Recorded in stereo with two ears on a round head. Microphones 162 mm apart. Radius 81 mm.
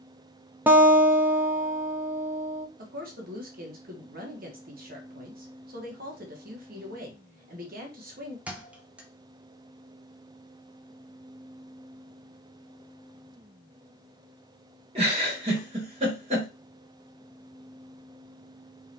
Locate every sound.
0.7 s a guitar: 10° right (ahead or behind), 0.6 m
2.8 s a woman speaking: 55° right (ahead or behind), 1.2 m
8.5 s a thud: 10° right (ahead or behind), 0.7 m
14.9 s a giggle: 35° right (ahead or behind), 2 m